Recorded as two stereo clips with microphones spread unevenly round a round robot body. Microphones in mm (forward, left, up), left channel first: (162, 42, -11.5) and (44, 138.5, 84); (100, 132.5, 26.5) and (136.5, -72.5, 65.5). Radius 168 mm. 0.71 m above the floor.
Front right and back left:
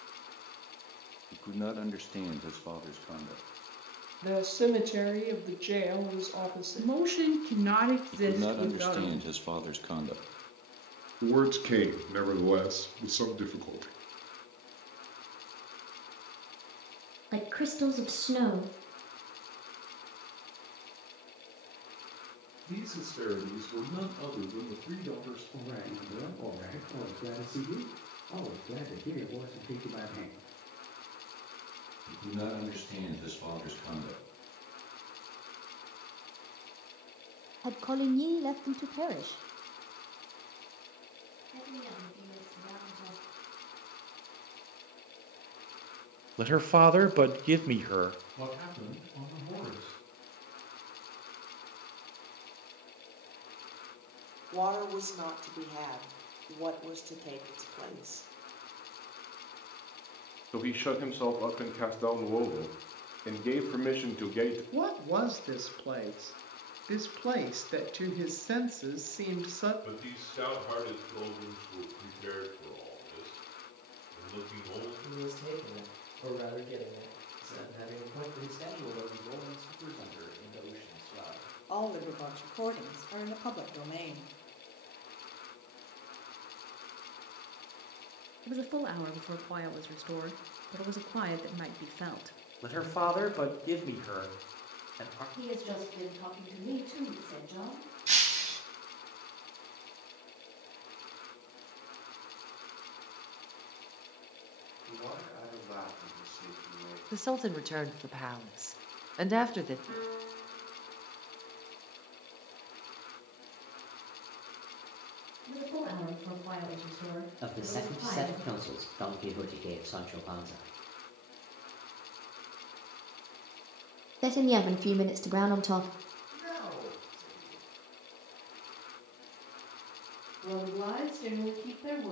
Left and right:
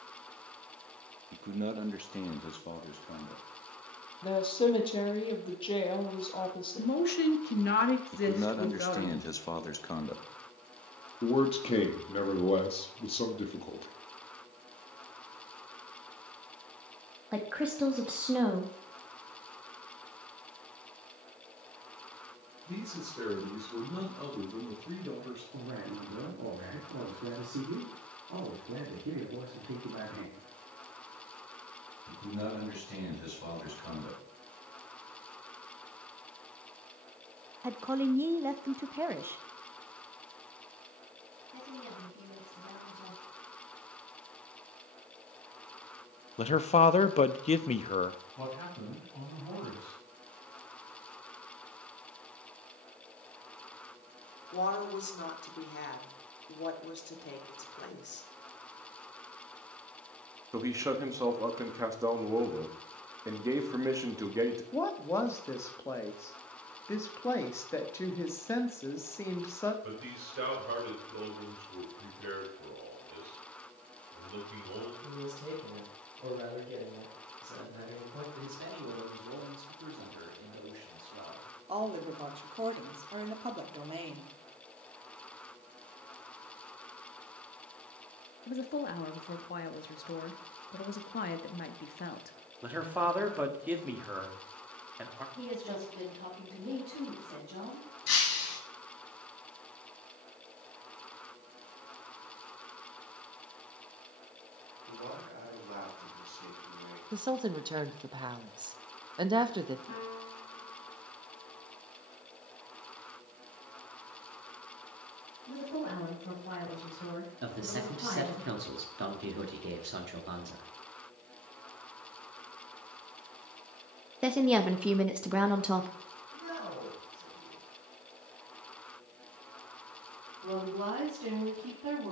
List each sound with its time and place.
1.3 s a man speaking: 50° right, 0.7 m; by 3.4 s 65° left, 1.5 m
4.2 s a woman speaking: 105° left, 1.2 m
6.8 s a woman speaking: 105° left, 1.1 m
8.1 s a man speaking: 55° left, 0.8 m
11.2 s a man speaking: 150° left, 0.8 m
17.3 s a woman speaking: 170° right, 0.7 m
22.7 s a man speaking: 160° right, 3 m
25.5 s a man speaking: 105° right, 1.3 m
32.1 s a man speaking: 155° left, 5.5 m
37.6 s a woman speaking: 10° left, 0.6 m
41.5 s a woman speaking: 150° right, 6.5 m
46.4 s a man speaking: 75° left, 0.6 m
48.4 s a man speaking: 175° right, 5.5 m
54.5 s a woman speaking: 80° left, 1.7 m
60.5 s a man speaking: straight ahead, 1.3 m
64.7 s a woman speaking: 165° left, 0.7 m
69.8 s a man speaking: 65° right, 4.5 m
75.0 s a man speaking: 155° right, 4.5 m
78.3 s a man speaking: 120° right, 2 m
81.7 s a woman speaking: 15° right, 1.8 m
88.5 s a woman speaking: 120° left, 0.8 m
92.6 s a man speaking: 10° left, 1.8 m
95.3 s a woman speaking: 150° right, 5.5 m
98.1 s breaking glass: 145° left, 1.1 m
104.9 s a man speaking: 65° right, 3 m
107.1 s a woman speaking: 10° right, 0.7 m
109.9 s a piano: 175° left, 5 m
115.5 s a woman speaking: 160° left, 3.5 m
117.4 s a man speaking: 130° right, 1.1 m
124.2 s a woman speaking: 20° left, 0.9 m
126.3 s a man speaking: 160° right, 5 m
130.4 s a woman speaking: 105° right, 2.0 m